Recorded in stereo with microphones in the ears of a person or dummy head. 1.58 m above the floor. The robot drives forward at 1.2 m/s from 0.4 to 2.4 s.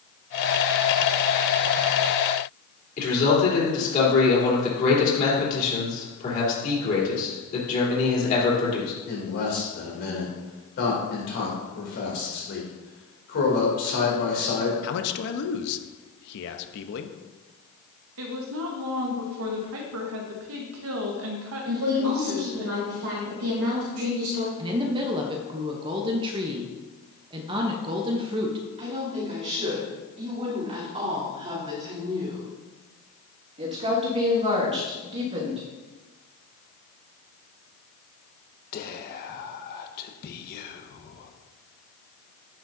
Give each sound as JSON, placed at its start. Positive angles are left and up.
{"t": 3.0, "sound": "a man speaking", "side_deg": 50, "distance_m": 3.5}
{"t": 9.1, "sound": "a man speaking", "side_deg": 55, "distance_m": 3.0}
{"t": 14.8, "sound": "a man speaking", "side_deg": 65, "distance_m": 0.8}
{"t": 18.2, "sound": "a woman speaking", "side_deg": -75, "distance_m": 1.2}
{"t": 21.7, "sound": "a woman speaking", "side_deg": -85, "distance_m": 3.0}
{"t": 24.6, "sound": "a woman speaking", "side_deg": -25, "distance_m": 0.9}
{"t": 28.8, "sound": "a woman speaking", "side_deg": -35, "distance_m": 3.0}
{"t": 33.6, "sound": "a woman speaking", "side_deg": -35, "distance_m": 1.8}
{"t": 38.7, "sound": "whispering", "side_deg": 55, "distance_m": 1.1}